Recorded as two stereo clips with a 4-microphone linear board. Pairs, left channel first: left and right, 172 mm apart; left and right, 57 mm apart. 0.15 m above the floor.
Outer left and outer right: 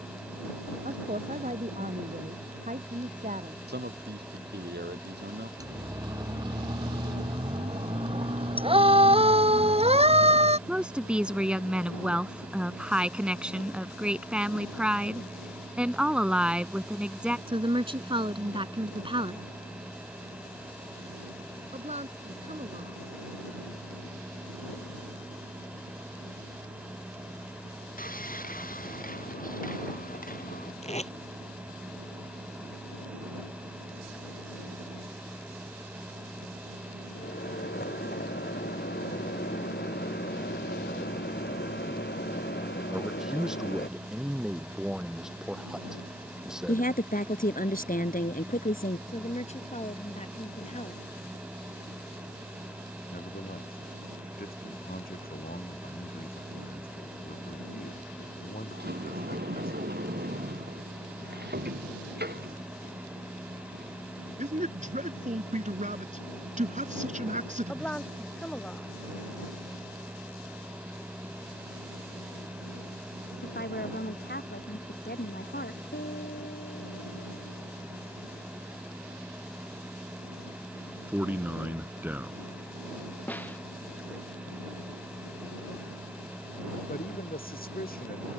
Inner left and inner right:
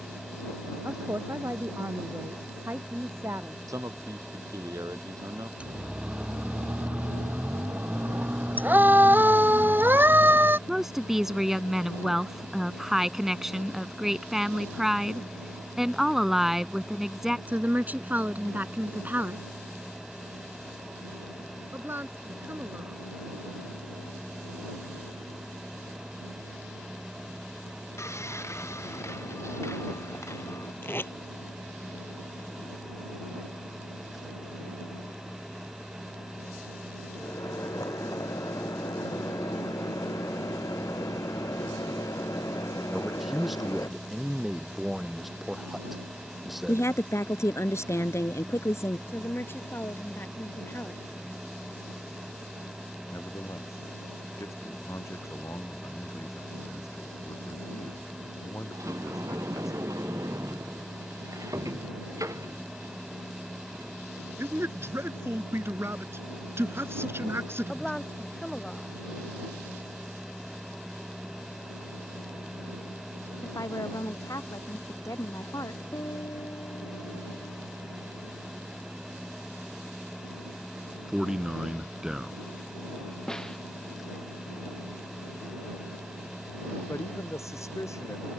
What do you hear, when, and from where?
0.8 s a woman speaking: 45° right (ahead or behind)
3.7 s a man speaking: 75° right (ahead or behind)
5.6 s a siren: 20° right (ahead or behind); by 10.6 s 35° right (ahead or behind)
10.7 s a woman speaking: 5° right (ahead or behind)
17.5 s a woman speaking: 30° right (ahead or behind)
21.7 s a woman speaking: 40° right (ahead or behind)
28.0 s sawing: 55° left (ahead or behind)
30.8 s tape being pulled: 40° left (ahead or behind)
37.1 s a microwave: 80° left
42.9 s a man speaking: 5° right (ahead or behind)
46.7 s a woman speaking: 55° left (ahead or behind)
49.1 s a woman speaking: 40° left (ahead or behind)
53.1 s a man speaking: 60° left (ahead or behind)
58.7 s a sliding door: 70° right (ahead or behind)
64.4 s a man speaking: 45° right (ahead or behind)
67.7 s a woman speaking: 5° left (ahead or behind)
73.4 s a woman speaking: 75° left (ahead or behind)
75.9 s a piano: 80° left
81.1 s a man speaking: 10° right (ahead or behind)
83.3 s a snare drum: 10° left (ahead or behind)
86.9 s a man speaking: 60° left (ahead or behind)